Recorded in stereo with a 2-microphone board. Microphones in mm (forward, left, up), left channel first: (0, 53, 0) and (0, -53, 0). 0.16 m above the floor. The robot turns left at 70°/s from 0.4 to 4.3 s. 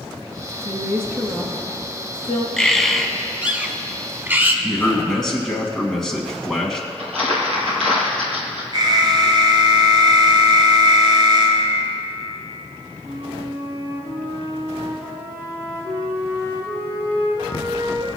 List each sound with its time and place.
0.7 s a woman speaking: 40° right (ahead or behind), 2.5 m; by 2.5 s 60° left (ahead or behind), 2.5 m
2.6 s a bird: 5° left (ahead or behind), 0.7 m; by 4.5 s 20° right (ahead or behind), 0.7 m
4.6 s a man speaking: 5° left (ahead or behind), 1.5 m
7.0 s crumpling: 75° right (ahead or behind), 2.5 m
8.7 s an alarm: 45° right (ahead or behind), 1.4 m
13.1 s a flute: 75° right (ahead or behind), 3.5 m